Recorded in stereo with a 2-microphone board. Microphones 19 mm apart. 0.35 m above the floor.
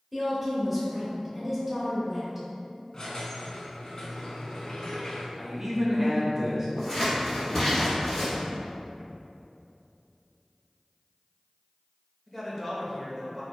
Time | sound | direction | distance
0.1 | a woman speaking | 5° right (ahead or behind) | 1.2 m
2.9 | a squeak | 35° left (ahead or behind) | 0.6 m
5.4 | a man speaking | 20° right (ahead or behind) | 0.8 m
6.8 | scissors | 25° left (ahead or behind) | 1.8 m
12.3 | a man speaking | 15° left (ahead or behind) | 0.9 m